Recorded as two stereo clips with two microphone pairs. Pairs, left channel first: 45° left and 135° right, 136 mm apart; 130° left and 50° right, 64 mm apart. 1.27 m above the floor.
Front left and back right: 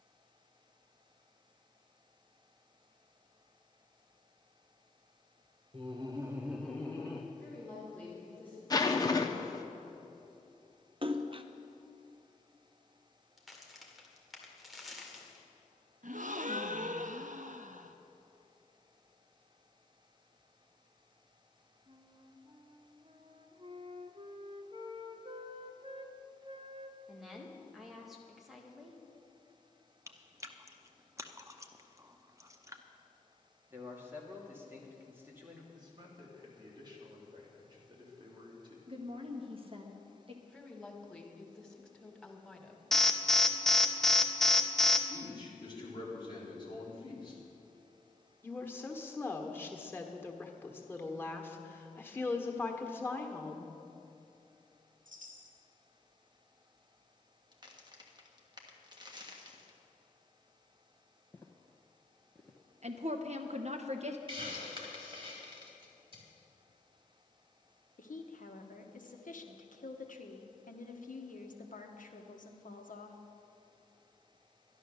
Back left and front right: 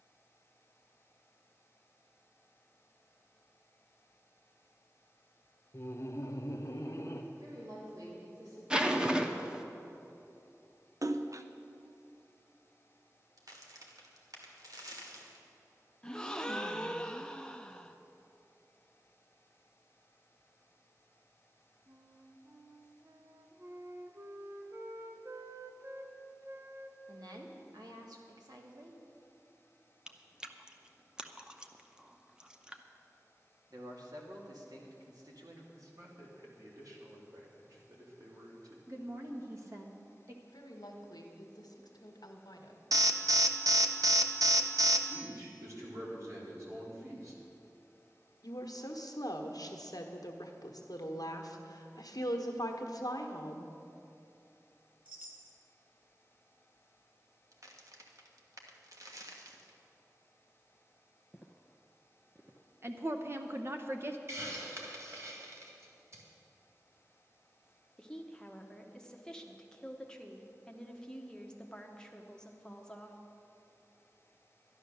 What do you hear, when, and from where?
5.7 s laughter: straight behind, 1.0 m; by 7.2 s 100° left, 1.0 m
7.3 s a woman speaking: 35° right, 4.5 m
8.7 s a zipper: 15° left, 0.8 m
11.0 s a splash: 85° right, 0.6 m
13.4 s a crack: 45° right, 1.8 m
16.0 s a gasp: 150° right, 0.6 m
21.9 s a flute: 85° right, 0.8 m
27.1 s a woman speaking: 45° right, 1.8 m
30.1 s chewing: 100° right, 0.7 m
33.7 s a man speaking: 60° right, 2 m
35.7 s a man speaking: 80° right, 2.5 m
38.9 s a woman speaking: 85° right, 1.6 m
40.5 s a woman speaking: 125° left, 1.5 m
42.9 s an alarm: 40° right, 0.7 m
45.1 s a man speaking: 10° right, 3.5 m
48.4 s a woman speaking: 115° left, 1.3 m
55.0 s a chime: 115° right, 1.7 m
57.5 s a crack: 80° right, 1.3 m
61.3 s footsteps: 25° left, 1.3 m; by 62.6 s 45° right, 1.5 m
62.8 s a woman speaking: 100° right, 0.6 m
64.3 s a hiss: 90° right, 2.5 m
68.0 s a woman speaking: 50° left, 1.3 m